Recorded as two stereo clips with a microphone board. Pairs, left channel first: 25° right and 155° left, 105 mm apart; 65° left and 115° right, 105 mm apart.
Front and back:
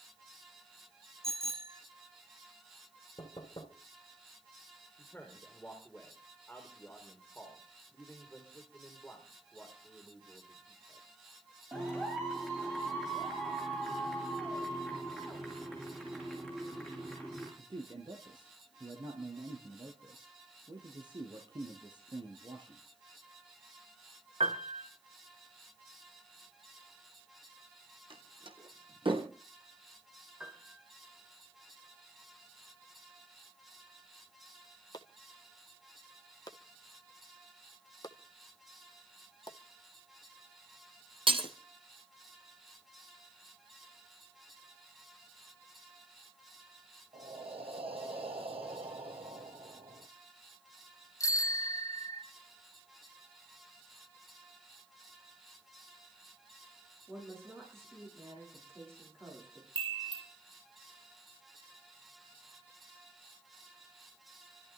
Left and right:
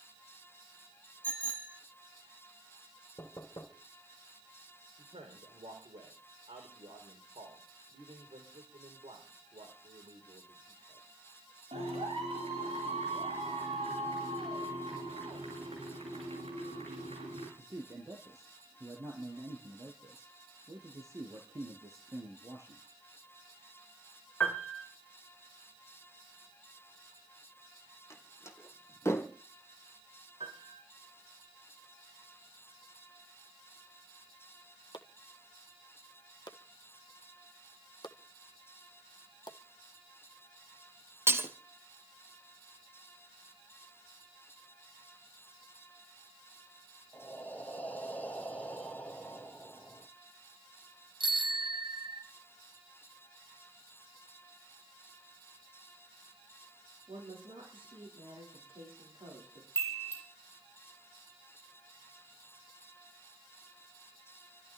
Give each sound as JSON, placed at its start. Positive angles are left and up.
{"t": 1.2, "sound": "a bicycle bell", "azimuth_deg": 145, "distance_m": 4.0}
{"t": 3.2, "sound": "knocking", "azimuth_deg": 20, "distance_m": 2.5}
{"t": 5.0, "sound": "a man speaking", "azimuth_deg": -100, "distance_m": 6.0}
{"t": 11.7, "sound": "a clap", "azimuth_deg": -120, "distance_m": 10.0}
{"t": 17.6, "sound": "a man speaking", "azimuth_deg": -170, "distance_m": 2.5}
{"t": 24.4, "sound": "a piano", "azimuth_deg": 140, "distance_m": 3.5}
{"t": 28.1, "sound": "a door slam", "azimuth_deg": 130, "distance_m": 2.5}
{"t": 30.4, "sound": "a piano", "azimuth_deg": -125, "distance_m": 5.0}
{"t": 34.9, "sound": "chopping", "azimuth_deg": 25, "distance_m": 1.5}
{"t": 41.3, "sound": "breaking glass", "azimuth_deg": -175, "distance_m": 1.8}
{"t": 47.1, "sound": "breathing", "azimuth_deg": 140, "distance_m": 2.5}
{"t": 51.2, "sound": "a bicycle bell", "azimuth_deg": -80, "distance_m": 4.0}
{"t": 57.1, "sound": "a woman speaking", "azimuth_deg": -140, "distance_m": 9.0}
{"t": 59.8, "sound": "a chime", "azimuth_deg": 135, "distance_m": 5.5}